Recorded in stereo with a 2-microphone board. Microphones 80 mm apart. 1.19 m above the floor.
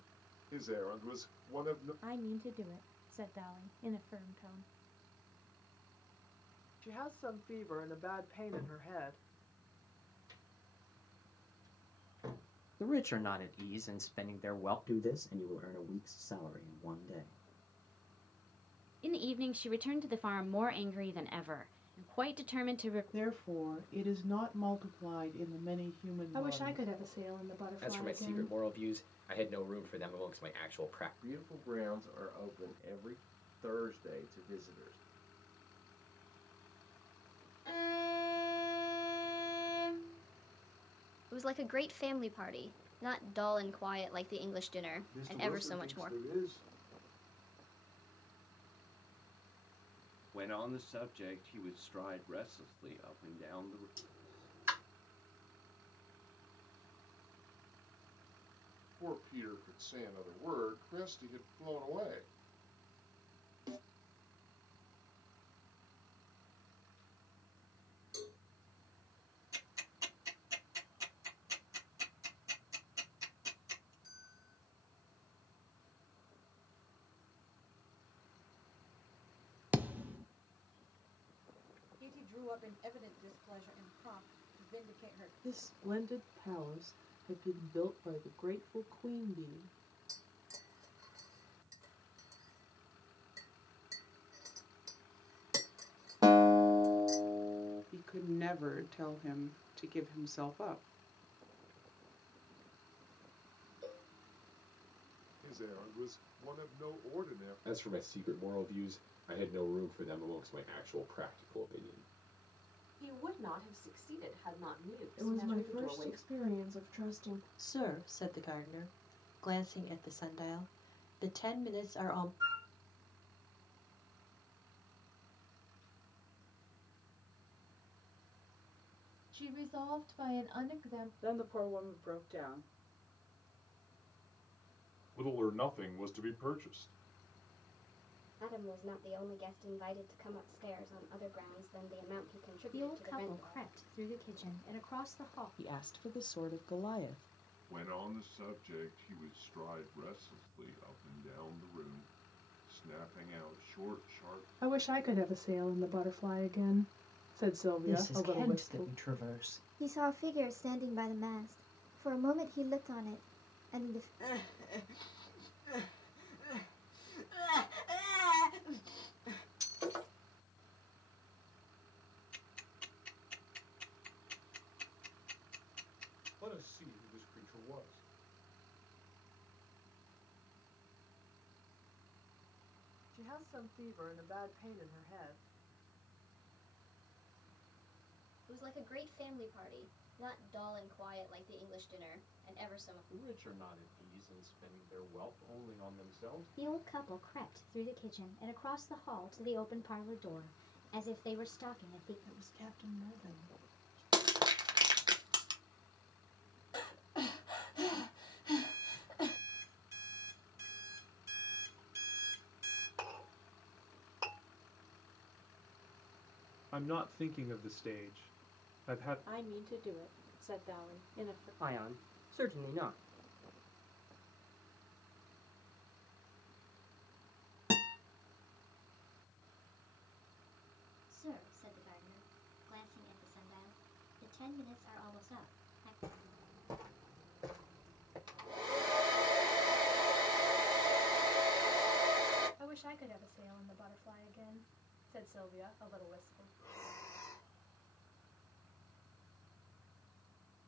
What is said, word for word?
His errand was one of no- I mean to do it, said Dolly, in a firm tone. She has some fever and a bad pain in her head. The rich are not at ease in spending their wealth. Do this, and you will earn a week's salary in one day. In the evening, she returned to the farm more angry than ever, and quite determined to... Rec- Therefore, it is not multiplied in the many human I bodies. wish I could have a sail in the butterfly As for my again. Secret moral views, I had no room for them amongst my actual practice. Beautiful grounds are open every Thursday to visitors. It was like a great family party, not dull and quiet like the English dinner, Mister and ever Wilson so much more. There is. When on the subject, he would stride restlessly up and down the room. Before Peter could say another word, Christy had flown away. Katie drew up in evident displeasure and prompt to vindicate her. This splendid palace had been built by the grateful queen bee. He could never tell him to give himself up. His errand was one of no ordinary. As for my secret moral views, I had no room for them amongst my actual practical opinion. He would not have succeeded had not Mewks. It was my first doorway. experience of trusting. Sir, said the gardener, glancing at the sundial, the ten minutes are all. She resolved by an unexampled. Then the poor woman broke down. Little or nothing was to be purchased. Adam was not the only guest invited to come upstairs on other grounds than the amount he contributed the old to the couple rent. Crept through the kitchen and across the hall. He asked for the sword of Goliath. When on the subject, he would stride restlessly up and down the room, snapping out short, sharp... I wish I could have a sail in the butterfly again, said Sylvia, this is a little wistful. That we traverse. He saw a figure standing by the mast. For a moment he looked on it, and in the... Let us see who this creature was. She has some fever and a bad pain in her head. It was like a great family party, not dull and quiet like the English dinner, and ever so much. The rich are not at ease in spending their wealth only on themselves. The old couple crept through the kitchen and across the hall to the open parlor door, as if they were stalking a thief. It was Captain Mervyn. I'm not thinking of the stage. I've had... I mean to do it, said Dolly, in a... Ion, certainly not. Sir, said the gardener, glancing at the sundial, the ten minutes are almost up. I... I wish I could have a sail in the butterfly again, said Sylvia, a little wistful.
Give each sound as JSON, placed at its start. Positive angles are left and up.
{"t": 0.5, "sound": "a man speaking", "side_deg": -55, "distance_m": 1.2}
{"t": 2.0, "sound": "a woman speaking", "side_deg": -25, "distance_m": 0.5}
{"t": 6.8, "sound": "a woman speaking", "side_deg": 20, "distance_m": 0.6}
{"t": 8.5, "sound": "a cupboard door", "side_deg": -50, "distance_m": 1.1}
{"t": 12.8, "sound": "a man speaking", "side_deg": 35, "distance_m": 0.7}
{"t": 14.9, "sound": "a man speaking", "side_deg": 40, "distance_m": 0.7}
{"t": 19.0, "sound": "a woman speaking", "side_deg": -15, "distance_m": 0.5}
{"t": 23.1, "sound": "a woman speaking", "side_deg": 0, "distance_m": 0.7}
{"t": 26.3, "sound": "a woman speaking", "side_deg": -50, "distance_m": 1.1}
{"t": 27.8, "sound": "a man speaking", "side_deg": 25, "distance_m": 0.8}
{"t": 31.2, "sound": "a man speaking", "side_deg": -35, "distance_m": 1.1}
{"t": 37.6, "sound": "a violin", "side_deg": 50, "distance_m": 1.4}
{"t": 41.3, "sound": "a woman speaking", "side_deg": 0, "distance_m": 0.5}
{"t": 45.1, "sound": "a man speaking", "side_deg": -35, "distance_m": 1.8}
{"t": 50.3, "sound": "a man speaking", "side_deg": -10, "distance_m": 0.7}
{"t": 54.0, "sound": "a pop", "side_deg": -35, "distance_m": 2.5}
{"t": 59.0, "sound": "a man speaking", "side_deg": -65, "distance_m": 1.4}
{"t": 63.7, "sound": "a snare drum", "side_deg": -60, "distance_m": 0.7}
{"t": 68.1, "sound": "a cowbell", "side_deg": -55, "distance_m": 2.5}
{"t": 69.5, "sound": "ticking", "side_deg": -45, "distance_m": 1.3}
{"t": 74.0, "sound": "a bell", "side_deg": -65, "distance_m": 2.5}
{"t": 79.7, "sound": "a thud", "side_deg": -20, "distance_m": 0.5}
{"t": 82.0, "sound": "a woman speaking", "side_deg": -65, "distance_m": 1.7}
{"t": 85.4, "sound": "a woman speaking", "side_deg": -40, "distance_m": 0.8}
{"t": 90.1, "sound": "tapping", "side_deg": -45, "distance_m": 0.9}
{"t": 96.2, "sound": "a guitar", "side_deg": -55, "distance_m": 1.0}
{"t": 97.9, "sound": "a woman speaking", "side_deg": 5, "distance_m": 0.8}
{"t": 103.8, "sound": "a cowbell", "side_deg": -60, "distance_m": 1.0}
{"t": 105.4, "sound": "a man speaking", "side_deg": -55, "distance_m": 0.7}
{"t": 107.7, "sound": "a man speaking", "side_deg": -60, "distance_m": 1.0}
{"t": 113.0, "sound": "a woman speaking", "side_deg": -40, "distance_m": 3.0}
{"t": 115.2, "sound": "a woman speaking", "side_deg": -35, "distance_m": 1.1}
{"t": 117.6, "sound": "a woman speaking", "side_deg": 55, "distance_m": 0.9}
{"t": 122.4, "sound": "a flute", "side_deg": -55, "distance_m": 1.0}
{"t": 129.3, "sound": "a woman speaking", "side_deg": -75, "distance_m": 1.2}
{"t": 131.2, "sound": "a woman speaking", "side_deg": -65, "distance_m": 2.5}
{"t": 135.2, "sound": "a man speaking", "side_deg": 10, "distance_m": 1.0}
{"t": 138.4, "sound": "a woman speaking", "side_deg": -70, "distance_m": 2.0}
{"t": 142.7, "sound": "a woman speaking", "side_deg": 35, "distance_m": 0.7}
{"t": 145.6, "sound": "a woman speaking", "side_deg": 75, "distance_m": 0.5}
{"t": 147.7, "sound": "a man speaking", "side_deg": -65, "distance_m": 1.4}
{"t": 154.6, "sound": "a woman speaking", "side_deg": -55, "distance_m": 0.8}
{"t": 157.9, "sound": "a woman speaking", "side_deg": -35, "distance_m": 1.1}
{"t": 159.8, "sound": "a woman speaking", "side_deg": -40, "distance_m": 0.6}
{"t": 164.2, "sound": "crying", "side_deg": 70, "distance_m": 0.9}
{"t": 169.6, "sound": "breaking glass", "side_deg": -50, "distance_m": 2.5}
{"t": 172.3, "sound": "ticking", "side_deg": 15, "distance_m": 0.7}
{"t": 176.4, "sound": "a man speaking", "side_deg": -25, "distance_m": 1.0}
{"t": 183.1, "sound": "a woman speaking", "side_deg": -40, "distance_m": 1.2}
{"t": 188.5, "sound": "a woman speaking", "side_deg": -65, "distance_m": 2.0}
{"t": 193.1, "sound": "a man speaking", "side_deg": -70, "distance_m": 2.0}
{"t": 196.6, "sound": "a woman speaking", "side_deg": 55, "distance_m": 0.8}
{"t": 202.2, "sound": "a woman speaking", "side_deg": -45, "distance_m": 1.8}
{"t": 204.1, "sound": "crushing", "side_deg": -65, "distance_m": 0.7}
{"t": 206.7, "sound": "breathing", "side_deg": 70, "distance_m": 1.1}
{"t": 208.6, "sound": "an alarm clock", "side_deg": -40, "distance_m": 1.7}
{"t": 213.0, "sound": "a clink", "side_deg": -45, "distance_m": 2.5}
{"t": 216.7, "sound": "a man speaking", "side_deg": -5, "distance_m": 0.7}
{"t": 219.3, "sound": "a woman speaking", "side_deg": -70, "distance_m": 2.5}
{"t": 221.6, "sound": "a man speaking", "side_deg": -40, "distance_m": 0.7}
{"t": 227.7, "sound": "a guitar", "side_deg": -25, "distance_m": 0.8}
{"t": 231.1, "sound": "a woman speaking", "side_deg": -70, "distance_m": 3.0}
{"t": 236.0, "sound": "footsteps", "side_deg": -40, "distance_m": 1.4}
{"t": 238.3, "sound": "a hair dryer", "side_deg": -70, "distance_m": 1.9}
{"t": 242.6, "sound": "a woman speaking", "side_deg": -25, "distance_m": 1.8}
{"t": 246.6, "sound": "breathing", "side_deg": 35, "distance_m": 1.1}